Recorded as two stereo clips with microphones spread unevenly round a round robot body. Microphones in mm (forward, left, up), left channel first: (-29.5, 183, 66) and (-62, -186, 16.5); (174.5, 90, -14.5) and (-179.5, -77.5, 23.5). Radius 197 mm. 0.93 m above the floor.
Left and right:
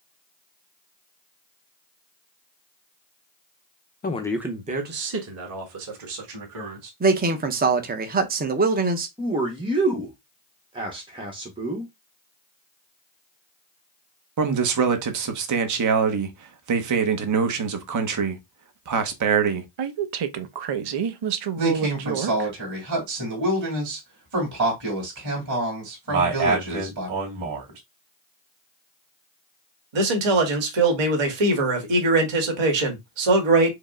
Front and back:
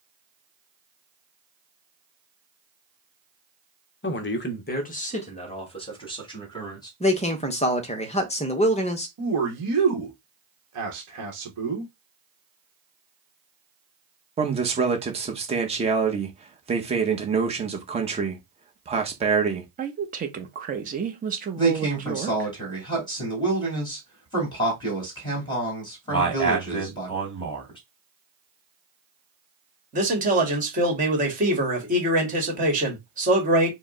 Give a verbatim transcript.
I wonder you can bear to sit in that office after such an occurrence. They came from solitary huts in the wilderness. Who are you? Asked Hassebu. From this relative substantiality, they fade into notions of country, prosperity. Are you taken crazy, Mister They came from York? solitary huts in the wilderness, from populous kampongs, from by villages by... on Mars. This intelligence filled me with a fever of eager anticipation, so great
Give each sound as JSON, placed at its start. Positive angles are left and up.
{"t": 4.0, "sound": "a man speaking", "azimuth_deg": 25, "distance_m": 0.5}
{"t": 7.0, "sound": "a man speaking", "azimuth_deg": -40, "distance_m": 0.6}
{"t": 9.2, "sound": "a man speaking", "azimuth_deg": -150, "distance_m": 1.0}
{"t": 14.4, "sound": "a man speaking", "azimuth_deg": -75, "distance_m": 0.9}
{"t": 19.8, "sound": "a woman speaking", "azimuth_deg": -80, "distance_m": 0.7}
{"t": 21.6, "sound": "a man speaking", "azimuth_deg": -50, "distance_m": 2.0}
{"t": 26.1, "sound": "a man speaking", "azimuth_deg": -50, "distance_m": 2.0}
{"t": 29.9, "sound": "a man speaking", "azimuth_deg": -80, "distance_m": 1.5}